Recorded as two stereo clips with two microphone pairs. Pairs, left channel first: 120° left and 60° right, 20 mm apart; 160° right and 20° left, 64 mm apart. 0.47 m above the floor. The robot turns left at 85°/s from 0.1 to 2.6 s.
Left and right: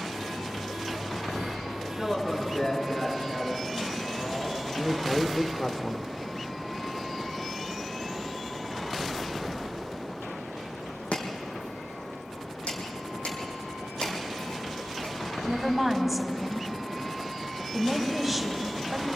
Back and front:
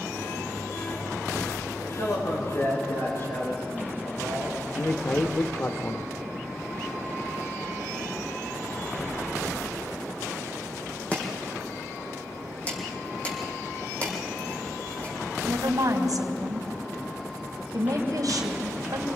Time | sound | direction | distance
1.8 | a man speaking | 135° right | 8.5 m
4.8 | a man speaking | 175° right | 0.9 m
11.1 | chopping | 135° left | 4 m
15.5 | a woman speaking | 35° left | 2.5 m